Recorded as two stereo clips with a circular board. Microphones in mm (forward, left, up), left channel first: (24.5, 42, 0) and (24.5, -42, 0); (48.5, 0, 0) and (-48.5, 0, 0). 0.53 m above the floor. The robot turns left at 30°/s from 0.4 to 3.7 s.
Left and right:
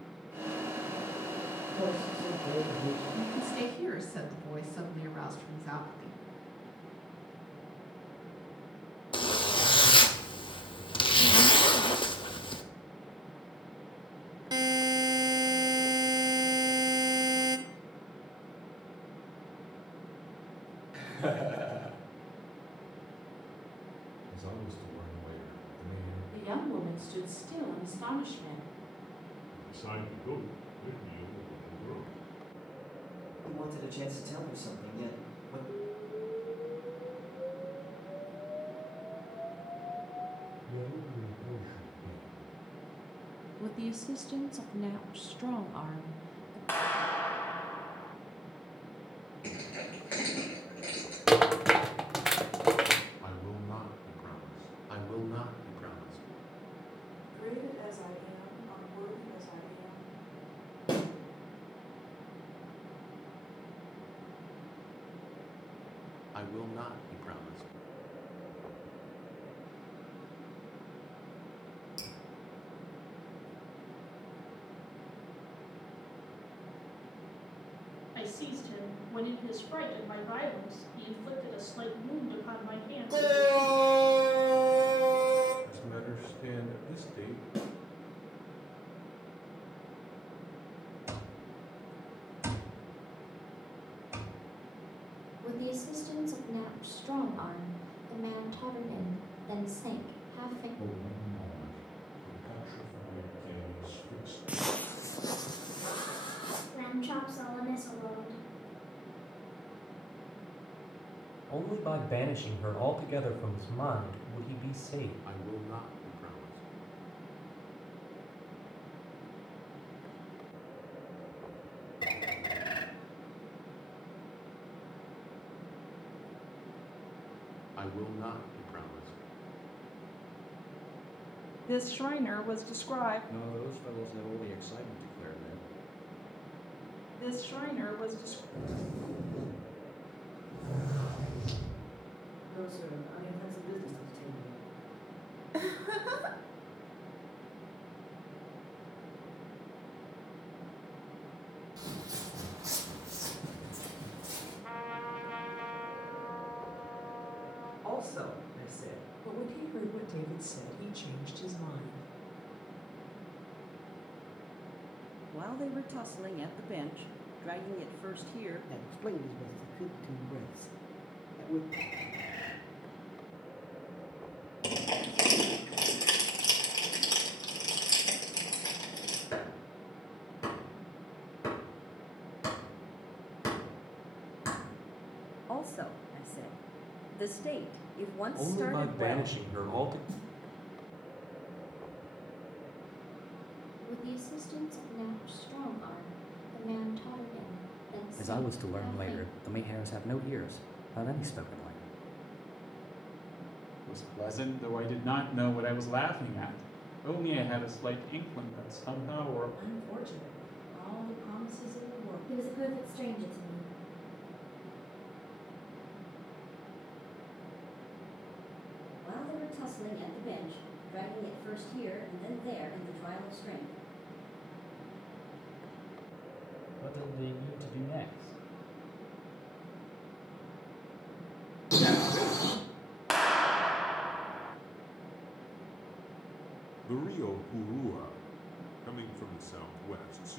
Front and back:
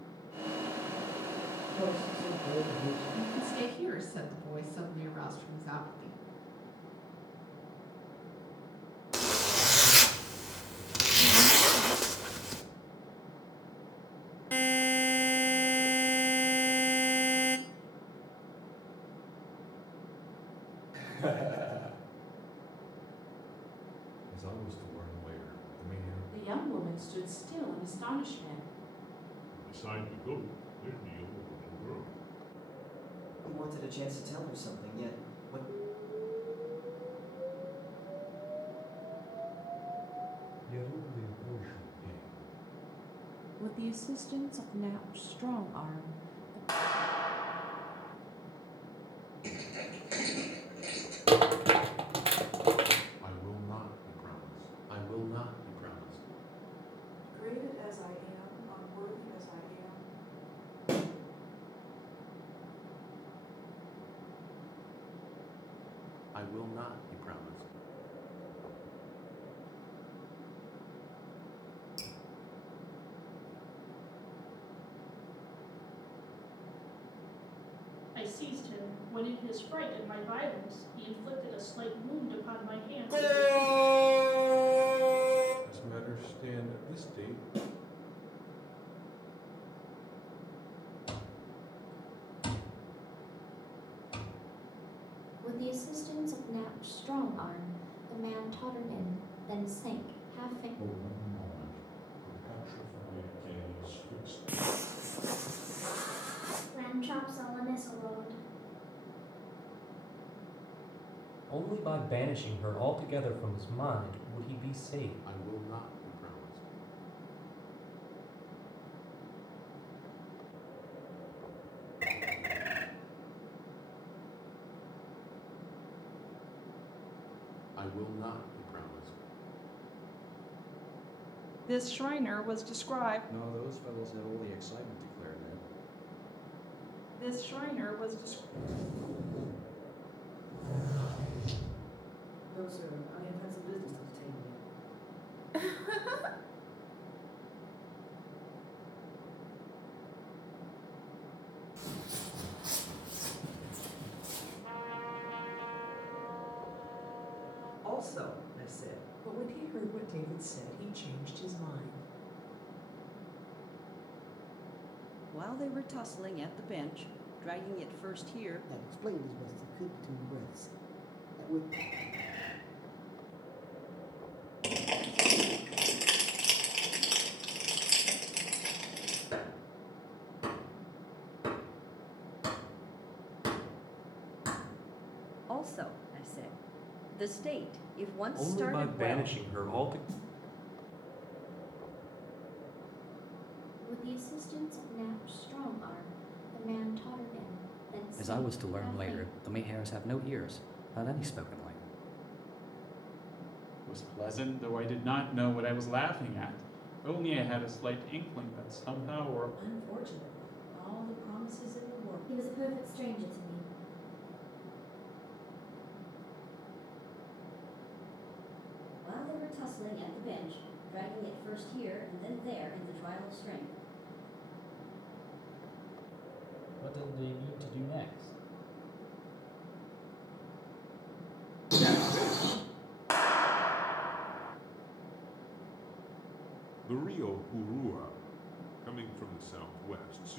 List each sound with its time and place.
1.8 s a man speaking: 100° right, 2.5 m; by 3.0 s 140° right, 2.5 m
3.1 s a woman speaking: 170° right, 3.5 m; by 6.2 s 175° left, 3.5 m
9.1 s a zipper: 90° left, 0.7 m
14.5 s a buzzer: 70° right, 0.7 m
20.9 s laughter: 170° right, 1.5 m
24.3 s a man speaking: 110° right, 2 m
26.3 s a woman speaking: 155° right, 4 m
29.5 s a man speaking: 95° left, 2.0 m
33.5 s a man speaking: 165° right, 4.5 m
35.7 s an explosion: 150° left, 1.1 m
40.7 s a man speaking: 85° right, 2.5 m
43.6 s a woman speaking: 170° right, 0.8 m
46.7 s a clap: 35° left, 1.3 m
49.4 s crushing: 160° left, 5.5 m
51.3 s a rattle: 175° right, 0.6 m
53.2 s a man speaking: 45° left, 2.5 m
54.9 s a man speaking: straight behind, 2.5 m
57.2 s a woman speaking: 130° left, 3.5 m
60.9 s a snare drum: 120° left, 2.5 m
66.3 s a man speaking: 170° left, 0.9 m
72.0 s dripping: 125° right, 1.8 m
78.2 s a woman speaking: 140° left, 5 m
83.1 s a shout: 115° right, 2.5 m
85.7 s a man speaking: 145° left, 2 m
87.5 s a snare drum: 175° right, 3.5 m
91.1 s an alarm clock: 30° right, 1.0 m
95.4 s a woman speaking: 135° right, 2 m
100.8 s a man speaking: 140° left, 3.5 m
104.5 s footsteps: 125° right, 0.5 m; by 106.6 s 110° left, 2.5 m
106.7 s a woman speaking: 135° left, 3 m
111.5 s a man speaking: 35° left, 2 m
115.2 s a man speaking: 30° right, 1.3 m
122.0 s a bird: 110° left, 0.8 m
127.8 s a man speaking: 20° left, 1.5 m
131.7 s a woman speaking: 95° left, 0.8 m
133.3 s a man speaking: 145° left, 1.2 m
137.2 s a woman speaking: 55° left, 1.5 m
138.5 s a zipper: 175° left, 5.5 m
142.5 s a man speaking: 175° right, 5.5 m
145.5 s a giggle: 125° right, 1.3 m
151.8 s footsteps: 120° right, 1.1 m; by 154.5 s 150° right, 3.5 m
154.6 s a trumpet: 170° right, 1.1 m
157.8 s a woman speaking: 165° right, 4.5 m
159.2 s a woman speaking: 115° left, 2.5 m
165.3 s a woman speaking: 105° right, 0.7 m
168.7 s a man speaking: 160° left, 1.0 m
171.7 s a bird: 130° left, 4.5 m
174.6 s crushing: 100° left, 1.7 m
179.3 s chopping: 140° left, 5 m
185.5 s a woman speaking: 110° left, 0.9 m
188.3 s a man speaking: 115° right, 1.1 m
190.1 s a snare drum: 95° right, 3 m
193.9 s a woman speaking: 70° left, 1.9 m
198.2 s a man speaking: 85° left, 0.9 m
203.9 s a man speaking: 80° left, 1.3 m
209.6 s a woman speaking: 165° right, 4.5 m
212.3 s a woman speaking: straight behind, 5.5 m
219.0 s a woman speaking: 155° left, 5.5 m
226.8 s a man speaking: 30° left, 2.5 m
231.7 s a bird: 50° left, 1.1 m
233.1 s a clap: straight ahead, 0.7 m
236.9 s a man speaking: 70° left, 0.7 m